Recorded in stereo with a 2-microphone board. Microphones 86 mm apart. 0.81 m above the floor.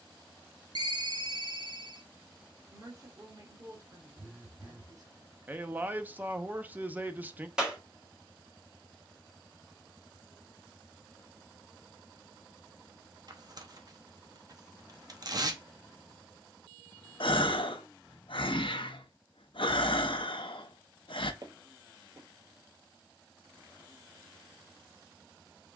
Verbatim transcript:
Merchant will make tools for me. Mm-hmm. A live sawhorse is a distinct...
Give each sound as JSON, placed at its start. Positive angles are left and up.
{"t": 0.8, "sound": "a ringtone", "side_deg": -55, "distance_m": 0.8}
{"t": 2.7, "sound": "a woman speaking", "side_deg": -40, "distance_m": 1.8}
{"t": 4.2, "sound": "a phone buzzing", "side_deg": -15, "distance_m": 0.8}
{"t": 5.5, "sound": "a man speaking", "side_deg": -20, "distance_m": 0.7}
{"t": 7.6, "sound": "a clap", "side_deg": -10, "distance_m": 1.4}
{"t": 13.3, "sound": "tearing paper", "side_deg": -45, "distance_m": 0.7}
{"t": 17.2, "sound": "a gasp", "side_deg": 70, "distance_m": 0.6}
{"t": 21.4, "sound": "footsteps", "side_deg": -40, "distance_m": 1.2}